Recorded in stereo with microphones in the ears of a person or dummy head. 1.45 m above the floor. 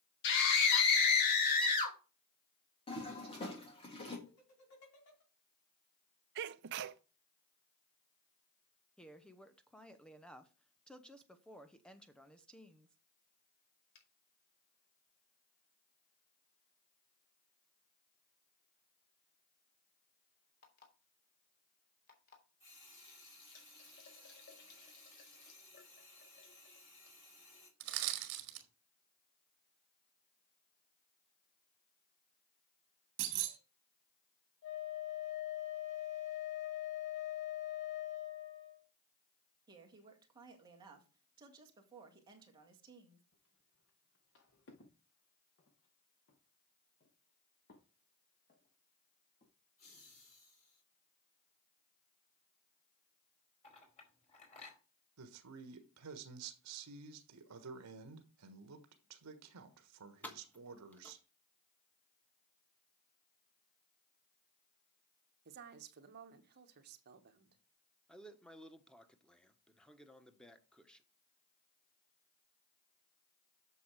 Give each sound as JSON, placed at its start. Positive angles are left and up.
{"t": 0.2, "sound": "a scream", "side_deg": 60, "distance_m": 2.5}
{"t": 2.9, "sound": "a toilet flushing", "side_deg": 30, "distance_m": 3.0}
{"t": 4.3, "sound": "laughter", "side_deg": 80, "distance_m": 4.0}
{"t": 6.3, "sound": "a sneeze", "side_deg": -60, "distance_m": 0.6}
{"t": 9.0, "sound": "a woman speaking", "side_deg": 5, "distance_m": 0.9}
{"t": 13.9, "sound": "a finger snap", "side_deg": 65, "distance_m": 5.5}
{"t": 20.6, "sound": "an alarm clock", "side_deg": 50, "distance_m": 3.0}
{"t": 22.6, "sound": "a running tap", "side_deg": 65, "distance_m": 4.0}
{"t": 27.8, "sound": "crushing", "side_deg": -60, "distance_m": 1.4}
{"t": 33.2, "sound": "a clunk", "side_deg": -60, "distance_m": 2.0}
{"t": 34.6, "sound": "a flute", "side_deg": 60, "distance_m": 1.7}
{"t": 39.7, "sound": "a woman speaking", "side_deg": -25, "distance_m": 2.0}
{"t": 43.3, "sound": "footsteps", "side_deg": 70, "distance_m": 6.5}
{"t": 49.8, "sound": "laughter", "side_deg": 40, "distance_m": 4.5}
{"t": 53.6, "sound": "a clink", "side_deg": 35, "distance_m": 4.5}
{"t": 55.2, "sound": "a man speaking", "side_deg": -80, "distance_m": 1.2}
{"t": 60.2, "sound": "keys jangling", "side_deg": 10, "distance_m": 1.1}
{"t": 65.5, "sound": "a woman speaking", "side_deg": -55, "distance_m": 1.6}
{"t": 68.1, "sound": "a man speaking", "side_deg": 0, "distance_m": 1.3}